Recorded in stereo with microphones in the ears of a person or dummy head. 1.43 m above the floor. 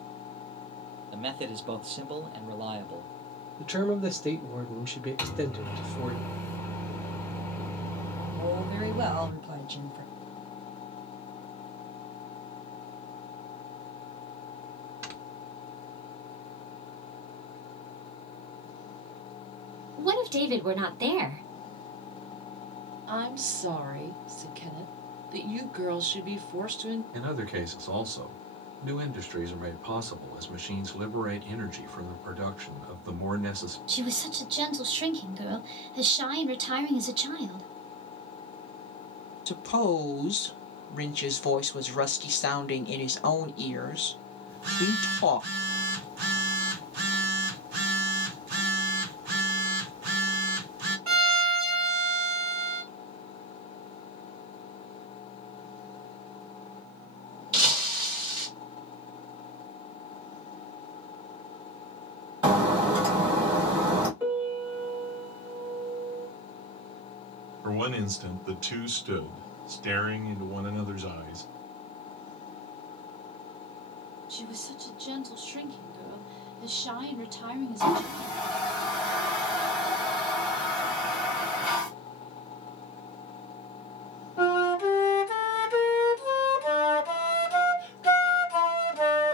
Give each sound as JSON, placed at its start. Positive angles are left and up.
{"t": 1.1, "sound": "a man speaking", "side_deg": -35, "distance_m": 0.5}
{"t": 3.6, "sound": "a man speaking", "side_deg": 10, "distance_m": 0.8}
{"t": 5.2, "sound": "a microwave", "side_deg": 10, "distance_m": 0.8}
{"t": 8.3, "sound": "a woman speaking", "side_deg": -35, "distance_m": 1.3}
{"t": 15.0, "sound": "snoring", "side_deg": -20, "distance_m": 0.8}
{"t": 20.0, "sound": "a woman speaking", "side_deg": -25, "distance_m": 1.1}
{"t": 23.1, "sound": "a woman speaking", "side_deg": -50, "distance_m": 1.1}
{"t": 27.1, "sound": "a man speaking", "side_deg": -75, "distance_m": 1.1}
{"t": 33.9, "sound": "a woman speaking", "side_deg": -35, "distance_m": 1.2}
{"t": 39.5, "sound": "a woman speaking", "side_deg": 55, "distance_m": 0.6}
{"t": 44.5, "sound": "a phone buzzing", "side_deg": -45, "distance_m": 1.0}
{"t": 51.1, "sound": "a violin", "side_deg": -45, "distance_m": 0.9}
{"t": 57.5, "sound": "breaking glass", "side_deg": -30, "distance_m": 1.3}
{"t": 62.4, "sound": "breaking glass", "side_deg": -30, "distance_m": 1.5}
{"t": 64.2, "sound": "a piano", "side_deg": -15, "distance_m": 1.0}
{"t": 67.6, "sound": "a man speaking", "side_deg": -55, "distance_m": 1.1}
{"t": 74.3, "sound": "a woman speaking", "side_deg": -35, "distance_m": 0.8}
{"t": 77.8, "sound": "a toilet flushing", "side_deg": 10, "distance_m": 1.1}
{"t": 84.4, "sound": "a flute", "side_deg": 40, "distance_m": 1.3}